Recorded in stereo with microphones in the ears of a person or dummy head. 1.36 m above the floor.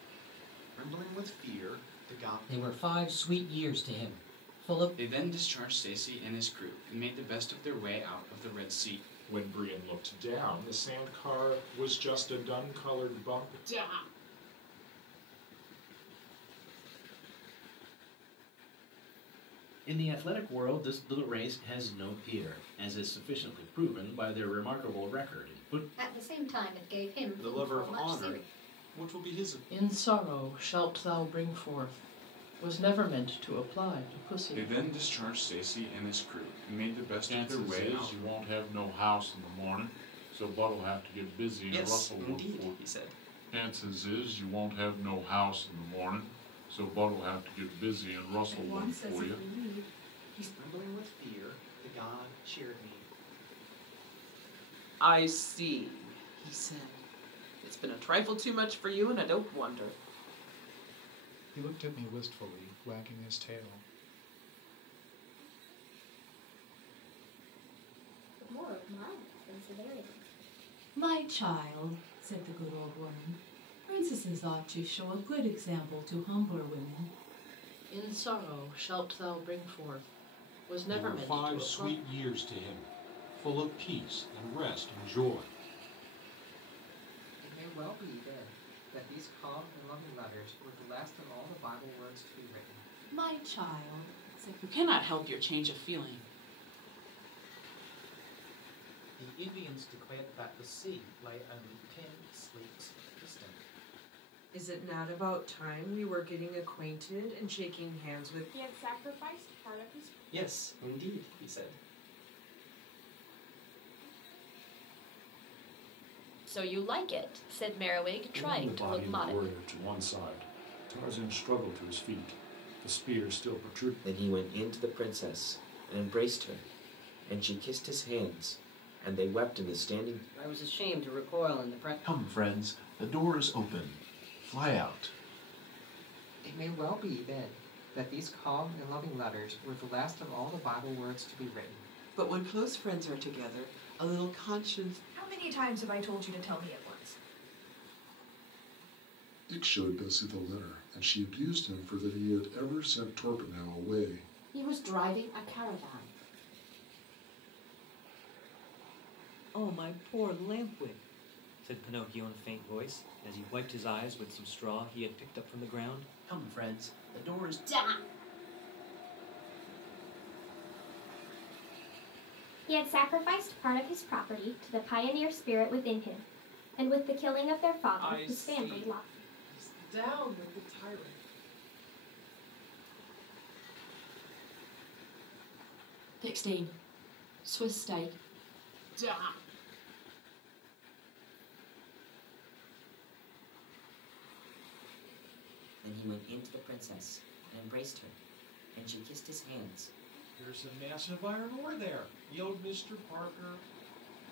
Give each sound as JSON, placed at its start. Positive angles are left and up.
{"t": 0.8, "sound": "a man speaking", "side_deg": -50, "distance_m": 0.5}
{"t": 2.5, "sound": "a man speaking", "side_deg": 20, "distance_m": 1.0}
{"t": 5.0, "sound": "a man speaking", "side_deg": -45, "distance_m": 0.8}
{"t": 9.3, "sound": "a man speaking", "side_deg": -30, "distance_m": 1.2}
{"t": 13.7, "sound": "a woman speaking", "side_deg": -35, "distance_m": 0.9}
{"t": 19.9, "sound": "a man speaking", "side_deg": 5, "distance_m": 0.8}
{"t": 26.0, "sound": "a woman speaking", "side_deg": -75, "distance_m": 1.3}
{"t": 27.4, "sound": "a man speaking", "side_deg": -25, "distance_m": 0.8}
{"t": 29.7, "sound": "a woman speaking", "side_deg": 40, "distance_m": 0.7}
{"t": 34.5, "sound": "a man speaking", "side_deg": -40, "distance_m": 0.6}
{"t": 37.3, "sound": "a man speaking", "side_deg": -40, "distance_m": 0.6}
{"t": 41.7, "sound": "a man speaking", "side_deg": -40, "distance_m": 0.5}
{"t": 43.5, "sound": "a man speaking", "side_deg": -5, "distance_m": 0.8}
{"t": 48.5, "sound": "a woman speaking", "side_deg": -70, "distance_m": 1.3}
{"t": 50.6, "sound": "a man speaking", "side_deg": -45, "distance_m": 0.9}
{"t": 55.0, "sound": "a woman speaking", "side_deg": -85, "distance_m": 0.6}
{"t": 61.5, "sound": "a man speaking", "side_deg": 50, "distance_m": 0.7}
{"t": 68.4, "sound": "a woman speaking", "side_deg": -35, "distance_m": 0.9}
{"t": 71.0, "sound": "a woman speaking", "side_deg": -70, "distance_m": 1.4}
{"t": 77.9, "sound": "a woman speaking", "side_deg": -5, "distance_m": 0.6}
{"t": 80.9, "sound": "a man speaking", "side_deg": 25, "distance_m": 0.9}
{"t": 87.4, "sound": "a man speaking", "side_deg": -75, "distance_m": 0.7}
{"t": 93.1, "sound": "a woman speaking", "side_deg": -55, "distance_m": 0.7}
{"t": 94.6, "sound": "a woman speaking", "side_deg": -20, "distance_m": 0.6}
{"t": 99.2, "sound": "a man speaking", "side_deg": 20, "distance_m": 0.8}
{"t": 104.5, "sound": "a woman speaking", "side_deg": -90, "distance_m": 1.3}
{"t": 108.5, "sound": "a woman speaking", "side_deg": -15, "distance_m": 0.8}
{"t": 110.3, "sound": "a man speaking", "side_deg": -30, "distance_m": 0.9}
{"t": 116.5, "sound": "a woman speaking", "side_deg": 5, "distance_m": 0.7}
{"t": 118.3, "sound": "a man speaking", "side_deg": -50, "distance_m": 0.5}
{"t": 124.0, "sound": "a man speaking", "side_deg": -15, "distance_m": 0.7}
{"t": 130.3, "sound": "a man speaking", "side_deg": 15, "distance_m": 0.6}
{"t": 132.0, "sound": "a man speaking", "side_deg": 10, "distance_m": 1.1}
{"t": 136.4, "sound": "a man speaking", "side_deg": -60, "distance_m": 1.1}
{"t": 142.2, "sound": "a woman speaking", "side_deg": -85, "distance_m": 0.6}
{"t": 145.2, "sound": "a woman speaking", "side_deg": -65, "distance_m": 1.2}
{"t": 149.5, "sound": "a man speaking", "side_deg": -50, "distance_m": 0.8}
{"t": 154.5, "sound": "a woman speaking", "side_deg": -25, "distance_m": 0.7}
{"t": 159.5, "sound": "a man speaking", "side_deg": 35, "distance_m": 0.5}
{"t": 166.3, "sound": "a man speaking", "side_deg": -80, "distance_m": 1.0}
{"t": 167.7, "sound": "a woman speaking", "side_deg": -70, "distance_m": 1.4}
{"t": 172.7, "sound": "a woman speaking", "side_deg": 55, "distance_m": 0.7}
{"t": 178.0, "sound": "a woman speaking", "side_deg": -55, "distance_m": 1.1}
{"t": 179.8, "sound": "a woman speaking", "side_deg": -50, "distance_m": 1.3}
{"t": 186.2, "sound": "a woman speaking", "side_deg": -20, "distance_m": 0.9}
{"t": 189.0, "sound": "a woman speaking", "side_deg": -70, "distance_m": 0.5}
{"t": 195.8, "sound": "a man speaking", "side_deg": -90, "distance_m": 0.8}
{"t": 200.4, "sound": "a man speaking", "side_deg": -40, "distance_m": 1.4}